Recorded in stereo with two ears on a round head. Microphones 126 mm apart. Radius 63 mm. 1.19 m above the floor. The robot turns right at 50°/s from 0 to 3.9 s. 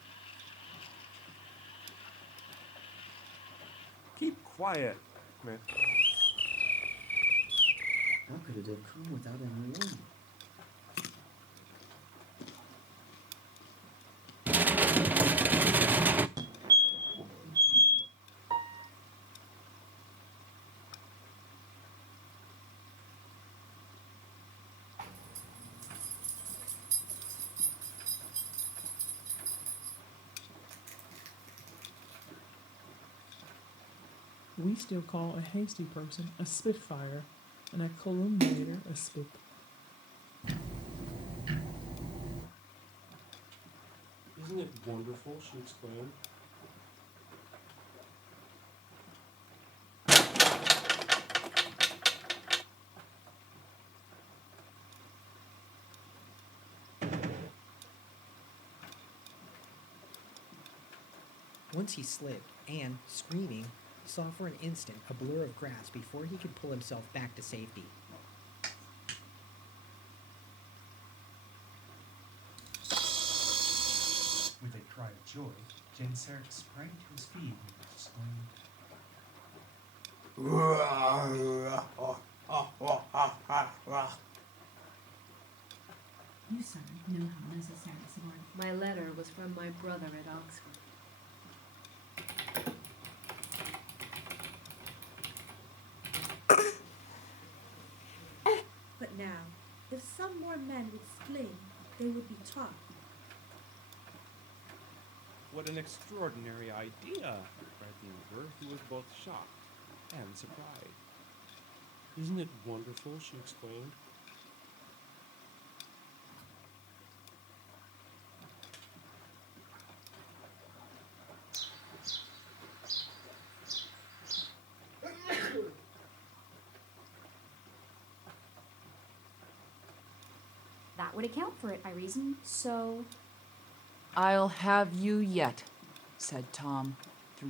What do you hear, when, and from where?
4.2 s a man speaking: 20° left (ahead or behind), 0.9 m
5.7 s a bird: 10° left (ahead or behind), 1.3 m
8.3 s a man speaking: 60° right (ahead or behind), 3 m
9.7 s chewing: 80° left, 0.5 m
14.5 s dishes clattering: 10° right (ahead or behind), 0.6 m
16.4 s a fire alarm: 25° right (ahead or behind), 1.5 m
18.5 s a piano: 30° right (ahead or behind), 2.0 m
25.0 s a zipper: 60° right (ahead or behind), 4.5 m
30.7 s a crack: 45° right (ahead or behind), 4 m
34.6 s a woman speaking: 35° left (ahead or behind), 1.2 m
38.4 s a splash: 45° right (ahead or behind), 0.8 m
40.4 s ticking: 40° right (ahead or behind), 4 m
44.4 s a man speaking: 40° right (ahead or behind), 4 m
50.1 s a rattle: centre (ahead or behind), 0.5 m
57.0 s a gunshot: 55° right (ahead or behind), 0.7 m
61.7 s a man speaking: 60° left (ahead or behind), 0.8 m
68.6 s a clap: 80° right, 5 m
72.6 s a camera shutter: 40° right (ahead or behind), 1.5 m
74.6 s a man speaking: 40° right (ahead or behind), 3 m
80.4 s laughter: 20° right (ahead or behind), 1.9 m
86.5 s a woman speaking: 90° right, 8 m
88.5 s a woman speaking: 65° right (ahead or behind), 2.5 m
92.2 s typing on a keyboard: 15° right (ahead or behind), 1.5 m
96.5 s a baby crying: 50° left (ahead or behind), 0.7 m
99.0 s a woman speaking: 65° right (ahead or behind), 2 m
105.5 s a man speaking: 50° right (ahead or behind), 1.0 m
112.2 s a man speaking: 50° right (ahead or behind), 0.8 m
118.7 s a squeak: 5° left (ahead or behind), 2.5 m
121.5 s a bird: 20° right (ahead or behind), 2.5 m
125.0 s a sneeze: 80° right, 6.5 m
131.0 s a woman speaking: 15° right (ahead or behind), 1.6 m
134.2 s a woman speaking: centre (ahead or behind), 0.7 m